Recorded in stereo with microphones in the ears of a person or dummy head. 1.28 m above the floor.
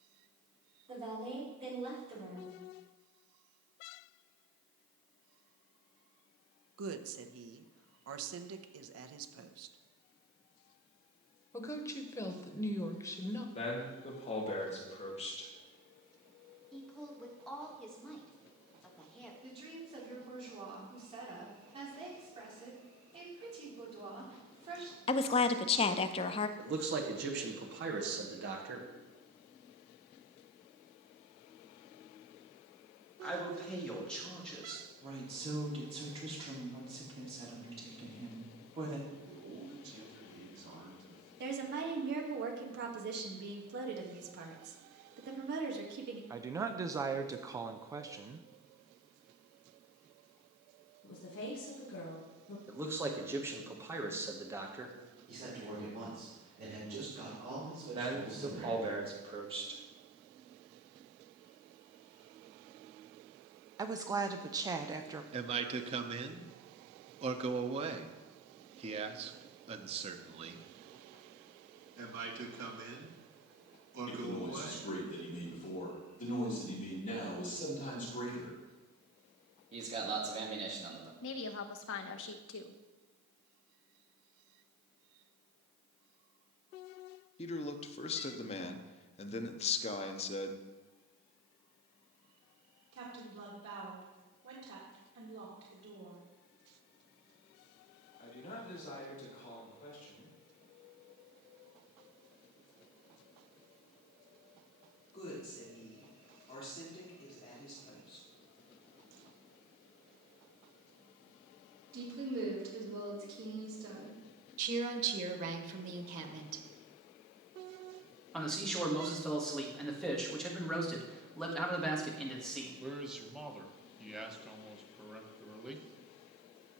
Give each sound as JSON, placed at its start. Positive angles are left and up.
{"t": 0.9, "sound": "a woman speaking", "side_deg": -35, "distance_m": 4.0}
{"t": 6.8, "sound": "a woman speaking", "side_deg": -80, "distance_m": 0.8}
{"t": 11.5, "sound": "a woman speaking", "side_deg": 20, "distance_m": 1.0}
{"t": 13.6, "sound": "a man speaking", "side_deg": 40, "distance_m": 2.0}
{"t": 16.7, "sound": "a woman speaking", "side_deg": 0, "distance_m": 1.5}
{"t": 19.4, "sound": "a woman speaking", "side_deg": -35, "distance_m": 3.0}
{"t": 25.1, "sound": "a woman speaking", "side_deg": 30, "distance_m": 0.5}
{"t": 26.6, "sound": "a man speaking", "side_deg": -60, "distance_m": 1.4}
{"t": 33.2, "sound": "a man speaking", "side_deg": 5, "distance_m": 2.0}
{"t": 35.0, "sound": "a woman speaking", "side_deg": -30, "distance_m": 2.5}
{"t": 39.1, "sound": "a man speaking", "side_deg": -75, "distance_m": 4.0}
{"t": 41.4, "sound": "a woman speaking", "side_deg": -60, "distance_m": 1.5}
{"t": 46.3, "sound": "a man speaking", "side_deg": -20, "distance_m": 0.5}
{"t": 51.0, "sound": "a woman speaking", "side_deg": 85, "distance_m": 3.5}
{"t": 52.7, "sound": "a man speaking", "side_deg": -15, "distance_m": 1.1}
{"t": 55.3, "sound": "a man speaking", "side_deg": -55, "distance_m": 3.5}
{"t": 58.0, "sound": "a man speaking", "side_deg": -30, "distance_m": 1.4}
{"t": 63.8, "sound": "a woman speaking", "side_deg": -20, "distance_m": 0.5}
{"t": 65.3, "sound": "a man speaking", "side_deg": -30, "distance_m": 0.8}
{"t": 72.0, "sound": "a man speaking", "side_deg": -75, "distance_m": 2.5}
{"t": 74.1, "sound": "a man speaking", "side_deg": 45, "distance_m": 3.5}
{"t": 79.7, "sound": "a man speaking", "side_deg": -35, "distance_m": 2.0}
{"t": 81.2, "sound": "a woman speaking", "side_deg": 75, "distance_m": 0.8}
{"t": 87.4, "sound": "a man speaking", "side_deg": 35, "distance_m": 0.7}
{"t": 92.9, "sound": "a woman speaking", "side_deg": -65, "distance_m": 2.0}
{"t": 98.2, "sound": "a man speaking", "side_deg": 45, "distance_m": 4.5}
{"t": 105.1, "sound": "a woman speaking", "side_deg": 30, "distance_m": 4.0}
{"t": 111.9, "sound": "a woman speaking", "side_deg": -75, "distance_m": 4.0}
{"t": 114.6, "sound": "a woman speaking", "side_deg": -45, "distance_m": 1.5}
{"t": 118.3, "sound": "a man speaking", "side_deg": 0, "distance_m": 1.5}
{"t": 122.8, "sound": "a man speaking", "side_deg": -5, "distance_m": 1.0}